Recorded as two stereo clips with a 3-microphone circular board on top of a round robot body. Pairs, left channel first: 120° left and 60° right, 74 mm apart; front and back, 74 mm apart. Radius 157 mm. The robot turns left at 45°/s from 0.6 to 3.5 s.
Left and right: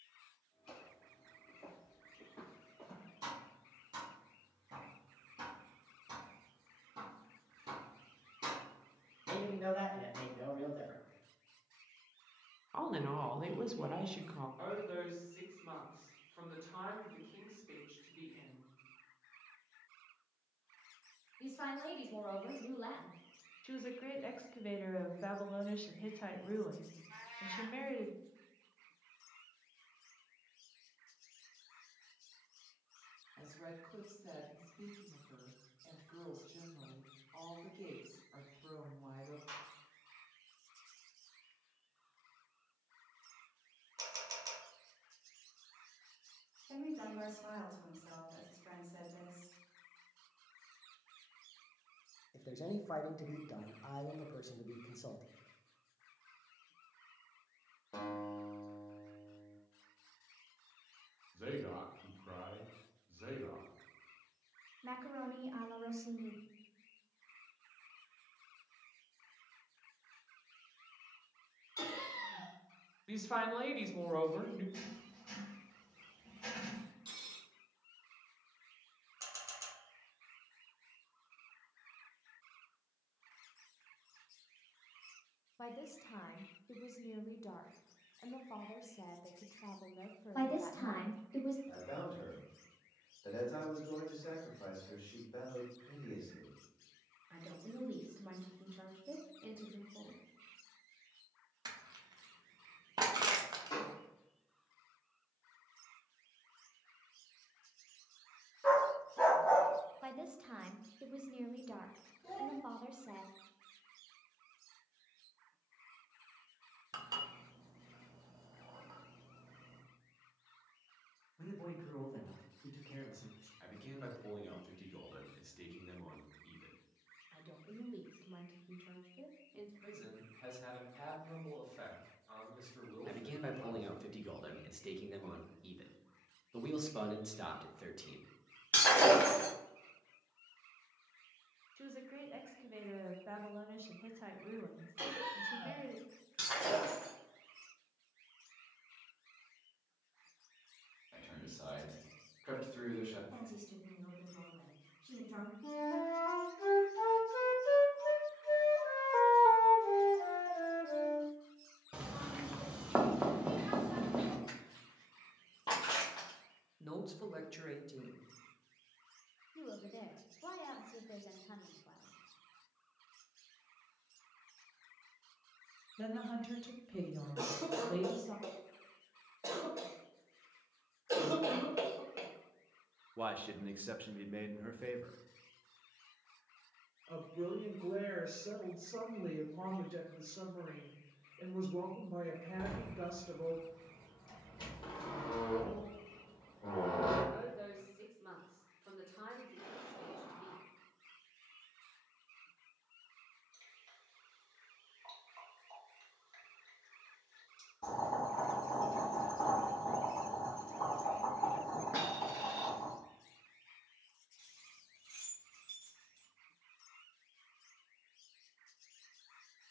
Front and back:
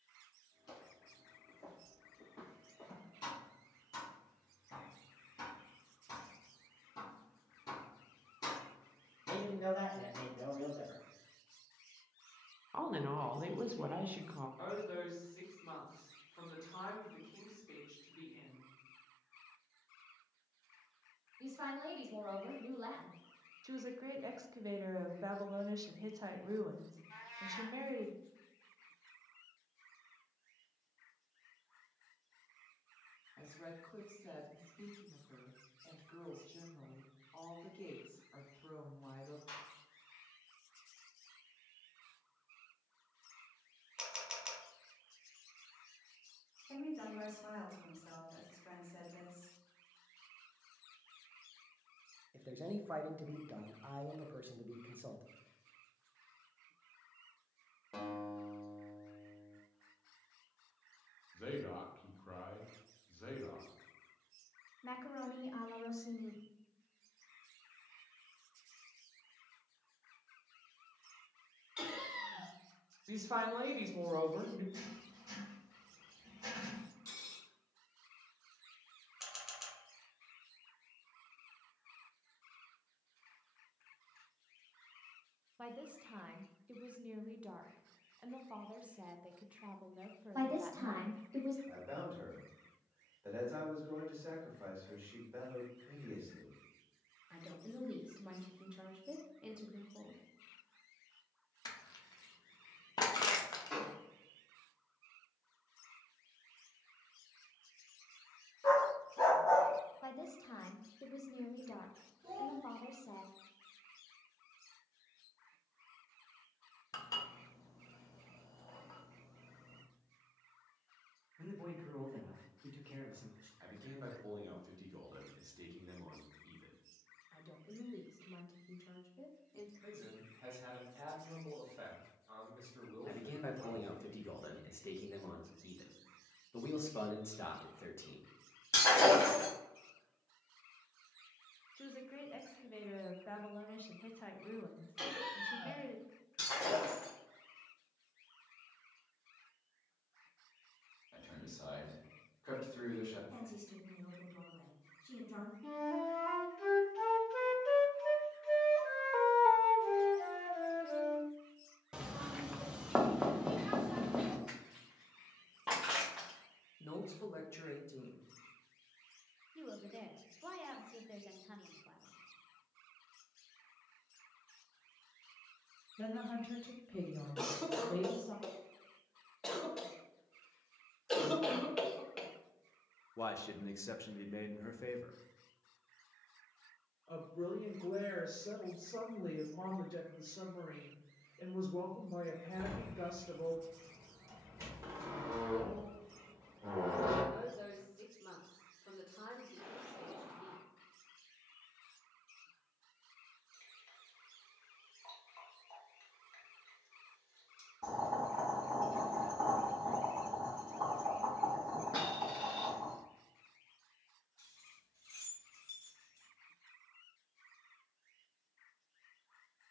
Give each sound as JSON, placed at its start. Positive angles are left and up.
{"t": 0.7, "sound": "footsteps", "azimuth_deg": 45, "distance_m": 1.1}
{"t": 3.2, "sound": "tapping", "azimuth_deg": -25, "distance_m": 1.0}
{"t": 9.3, "sound": "a man speaking", "azimuth_deg": -5, "distance_m": 1.4}
{"t": 12.7, "sound": "a woman speaking", "azimuth_deg": -130, "distance_m": 0.6}
{"t": 14.6, "sound": "a woman speaking", "azimuth_deg": 0, "distance_m": 1.8}
{"t": 21.4, "sound": "a woman speaking", "azimuth_deg": 170, "distance_m": 1.1}
{"t": 23.6, "sound": "a woman speaking", "azimuth_deg": -175, "distance_m": 0.5}
{"t": 27.1, "sound": "a cat meowing", "azimuth_deg": -40, "distance_m": 1.2}
{"t": 33.4, "sound": "a woman speaking", "azimuth_deg": -65, "distance_m": 1.6}
{"t": 39.5, "sound": "a gunshot", "azimuth_deg": 0, "distance_m": 2.0}
{"t": 44.0, "sound": "a camera shutter", "azimuth_deg": -100, "distance_m": 0.6}
{"t": 46.7, "sound": "a woman speaking", "azimuth_deg": -40, "distance_m": 1.6}
{"t": 52.3, "sound": "a man speaking", "azimuth_deg": 125, "distance_m": 0.5}
{"t": 57.9, "sound": "a guitar", "azimuth_deg": 90, "distance_m": 1.0}
{"t": 61.3, "sound": "a man speaking", "azimuth_deg": -35, "distance_m": 1.0}
{"t": 64.8, "sound": "a woman speaking", "azimuth_deg": -30, "distance_m": 0.6}
{"t": 71.8, "sound": "laughter", "azimuth_deg": 105, "distance_m": 1.5}
{"t": 73.1, "sound": "a woman speaking", "azimuth_deg": -155, "distance_m": 0.7}
{"t": 74.7, "sound": "writing", "azimuth_deg": -165, "distance_m": 1.3}
{"t": 77.0, "sound": "cutlery clinking", "azimuth_deg": -45, "distance_m": 1.3}
{"t": 79.2, "sound": "a camera shutter", "azimuth_deg": -95, "distance_m": 0.9}
{"t": 85.6, "sound": "a woman speaking", "azimuth_deg": 115, "distance_m": 0.5}
{"t": 90.3, "sound": "a woman speaking", "azimuth_deg": 150, "distance_m": 0.8}
{"t": 91.7, "sound": "a man speaking", "azimuth_deg": 125, "distance_m": 1.4}
{"t": 97.3, "sound": "a woman speaking", "azimuth_deg": -110, "distance_m": 0.8}
{"t": 101.7, "sound": "crushing", "azimuth_deg": -30, "distance_m": 0.6}
{"t": 103.7, "sound": "a gunshot", "azimuth_deg": 85, "distance_m": 0.7}
{"t": 108.6, "sound": "a dog barking", "azimuth_deg": 45, "distance_m": 0.5}
{"t": 110.0, "sound": "a woman speaking", "azimuth_deg": 15, "distance_m": 0.6}
{"t": 112.2, "sound": "a child speaking", "azimuth_deg": -165, "distance_m": 1.4}
{"t": 116.9, "sound": "dishes clattering", "azimuth_deg": -35, "distance_m": 0.7}
{"t": 121.4, "sound": "a man speaking", "azimuth_deg": 130, "distance_m": 1.1}
{"t": 123.6, "sound": "a man speaking", "azimuth_deg": -155, "distance_m": 0.8}
{"t": 127.3, "sound": "a woman speaking", "azimuth_deg": 0, "distance_m": 0.9}
{"t": 129.8, "sound": "a man speaking", "azimuth_deg": -140, "distance_m": 1.3}
{"t": 133.1, "sound": "a man speaking", "azimuth_deg": 20, "distance_m": 0.8}
{"t": 138.7, "sound": "breaking glass", "azimuth_deg": 50, "distance_m": 1.1}
{"t": 141.8, "sound": "a woman speaking", "azimuth_deg": -45, "distance_m": 0.7}
{"t": 145.0, "sound": "laughter", "azimuth_deg": -100, "distance_m": 1.3}
{"t": 146.4, "sound": "breaking glass", "azimuth_deg": 15, "distance_m": 1.4}
{"t": 151.1, "sound": "a man speaking", "azimuth_deg": 10, "distance_m": 1.6}
{"t": 153.3, "sound": "a woman speaking", "azimuth_deg": -50, "distance_m": 1.7}
{"t": 155.6, "sound": "a flute", "azimuth_deg": 85, "distance_m": 0.5}
{"t": 161.9, "sound": "knocking", "azimuth_deg": -115, "distance_m": 0.7}
{"t": 164.5, "sound": "crushing", "azimuth_deg": 100, "distance_m": 0.7}
{"t": 166.8, "sound": "a man speaking", "azimuth_deg": 30, "distance_m": 0.8}
{"t": 169.6, "sound": "a woman speaking", "azimuth_deg": 105, "distance_m": 0.6}
{"t": 176.0, "sound": "a woman speaking", "azimuth_deg": 35, "distance_m": 0.7}
{"t": 177.4, "sound": "a cough", "azimuth_deg": -80, "distance_m": 1.0}
{"t": 183.2, "sound": "a man speaking", "azimuth_deg": -5, "distance_m": 0.5}
{"t": 187.1, "sound": "a woman speaking", "azimuth_deg": -10, "distance_m": 1.9}
{"t": 192.5, "sound": "a door slam", "azimuth_deg": 130, "distance_m": 1.3}
{"t": 197.3, "sound": "a woman speaking", "azimuth_deg": -5, "distance_m": 1.9}
{"t": 199.6, "sound": "an explosion", "azimuth_deg": 125, "distance_m": 1.6}
{"t": 203.5, "sound": "dripping", "azimuth_deg": -45, "distance_m": 1.8}
{"t": 207.8, "sound": "boiling", "azimuth_deg": 135, "distance_m": 1.2}
{"t": 211.9, "sound": "a dropped coin", "azimuth_deg": 0, "distance_m": 0.7}
{"t": 214.4, "sound": "keys jangling", "azimuth_deg": -35, "distance_m": 2.0}